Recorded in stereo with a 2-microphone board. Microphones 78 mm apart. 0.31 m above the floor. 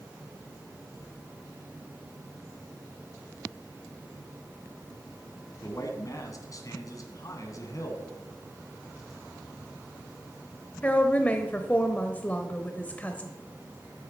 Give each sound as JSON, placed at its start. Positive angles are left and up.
{"t": 5.6, "sound": "a man speaking", "side_deg": 50, "distance_m": 2.0}
{"t": 10.8, "sound": "a woman speaking", "side_deg": 20, "distance_m": 0.9}